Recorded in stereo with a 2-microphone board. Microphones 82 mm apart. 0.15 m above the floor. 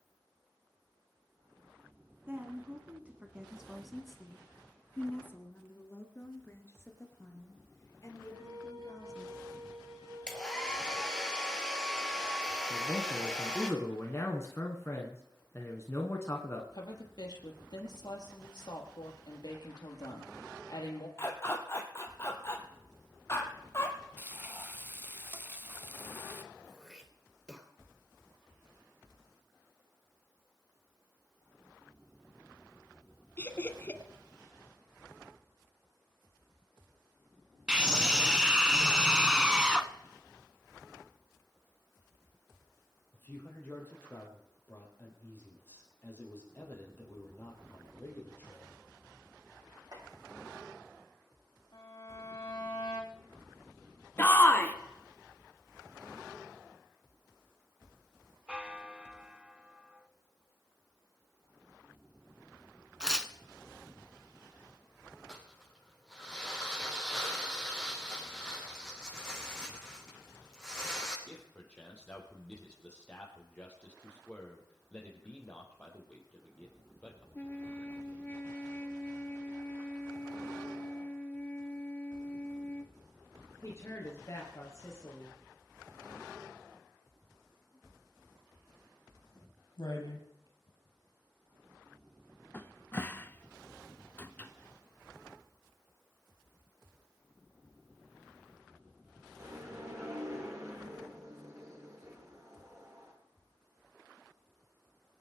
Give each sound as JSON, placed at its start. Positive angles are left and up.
{"t": 2.3, "sound": "a woman speaking", "side_deg": -30, "distance_m": 1.7}
{"t": 8.2, "sound": "a flute", "side_deg": -60, "distance_m": 2.5}
{"t": 10.3, "sound": "a hair dryer", "side_deg": 10, "distance_m": 2.0}
{"t": 12.7, "sound": "a man speaking", "side_deg": 30, "distance_m": 1.8}
{"t": 16.7, "sound": "a woman speaking", "side_deg": 55, "distance_m": 4.0}
{"t": 21.2, "sound": "a dog barking", "side_deg": 30, "distance_m": 2.5}
{"t": 24.2, "sound": "frying", "side_deg": -20, "distance_m": 0.9}
{"t": 26.5, "sound": "throat clearing", "side_deg": -10, "distance_m": 2.5}
{"t": 33.4, "sound": "laughter", "side_deg": 25, "distance_m": 1.2}
{"t": 37.7, "sound": "a scream", "side_deg": -10, "distance_m": 1.2}
{"t": 43.1, "sound": "a man speaking", "side_deg": 25, "distance_m": 5.0}
{"t": 49.9, "sound": "chopping", "side_deg": -55, "distance_m": 6.5}
{"t": 51.7, "sound": "a violin", "side_deg": 55, "distance_m": 4.0}
{"t": 54.2, "sound": "a shout", "side_deg": 25, "distance_m": 1.5}
{"t": 58.5, "sound": "a bell", "side_deg": -10, "distance_m": 0.6}
{"t": 63.0, "sound": "tearing paper", "side_deg": -10, "distance_m": 1.1}
{"t": 65.3, "sound": "crumpling", "side_deg": 5, "distance_m": 7.0}
{"t": 71.3, "sound": "a man speaking", "side_deg": 15, "distance_m": 4.0}
{"t": 77.3, "sound": "a trumpet", "side_deg": 20, "distance_m": 1.3}
{"t": 83.6, "sound": "a woman speaking", "side_deg": 35, "distance_m": 3.0}
{"t": 87.2, "sound": "writing", "side_deg": 65, "distance_m": 3.5}
{"t": 92.5, "sound": "a cupboard door", "side_deg": 25, "distance_m": 0.6}
{"t": 99.4, "sound": "a whoosh", "side_deg": -40, "distance_m": 3.5}